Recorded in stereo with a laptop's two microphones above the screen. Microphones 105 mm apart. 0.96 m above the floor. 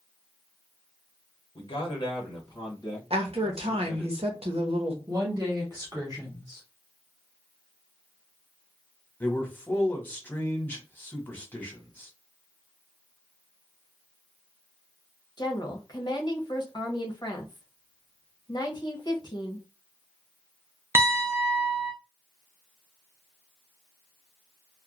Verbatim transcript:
We got it out in a pond deck. After a time, he said to the little one-day excursions. They were full of strange superstitions. General, commanding First Army in France, nineteen fifteen.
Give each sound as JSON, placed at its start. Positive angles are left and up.
{"t": 1.6, "sound": "a man speaking", "side_deg": 50, "distance_m": 1.2}
{"t": 3.1, "sound": "a woman speaking", "side_deg": -65, "distance_m": 0.9}
{"t": 5.1, "sound": "a woman speaking", "side_deg": -30, "distance_m": 1.2}
{"t": 9.2, "sound": "a man speaking", "side_deg": 15, "distance_m": 1.3}
{"t": 15.4, "sound": "a woman speaking", "side_deg": 40, "distance_m": 1.1}
{"t": 20.9, "sound": "a piano", "side_deg": -20, "distance_m": 0.6}